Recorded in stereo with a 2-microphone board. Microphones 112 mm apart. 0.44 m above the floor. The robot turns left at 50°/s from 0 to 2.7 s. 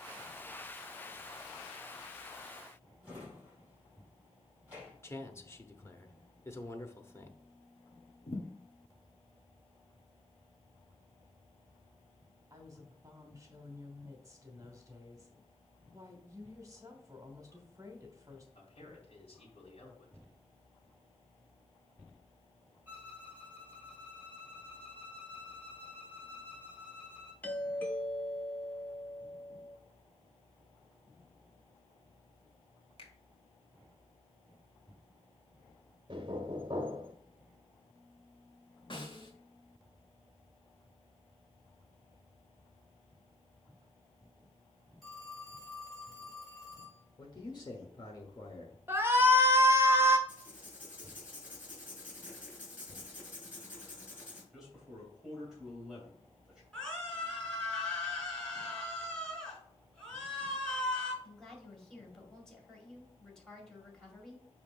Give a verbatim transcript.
Chance, she declared, is a wonderful thing. I was a bombshell in your midst in those days. Why, you yourself were almost afraid at first. A parrot is equally eloquent. What do you say? Bonnie inquired. Ah! Just before a quarter to eleven. I'm glad you were here, but won't it hurt you? Retard your recovery?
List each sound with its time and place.
3.0 s a drawer: 15° right (ahead or behind), 4 m
5.0 s a man speaking: 25° left (ahead or behind), 0.9 m
8.3 s a thud: 80° left, 1.8 m
12.5 s a woman speaking: 30° right (ahead or behind), 1.2 m
18.6 s a man speaking: 65° left (ahead or behind), 2 m
22.9 s a violin: 15° right (ahead or behind), 1.0 m
27.4 s a doorbell: 15° left (ahead or behind), 1.4 m
33.0 s a finger snap: 55° left (ahead or behind), 2 m
36.1 s knocking: 45° right (ahead or behind), 0.6 m
38.9 s a snare drum: 45° left (ahead or behind), 1.9 m
45.0 s a phone ringing: centre (ahead or behind), 3 m
47.2 s a man speaking: 40° left (ahead or behind), 1.2 m
48.9 s a shout: 20° right (ahead or behind), 1.3 m
50.3 s writing: 15° right (ahead or behind), 4.5 m
54.5 s a man speaking: 5° right (ahead or behind), 2.5 m
56.7 s a scream: 5° left (ahead or behind), 4 m
61.2 s a woman speaking: 5° left (ahead or behind), 2.5 m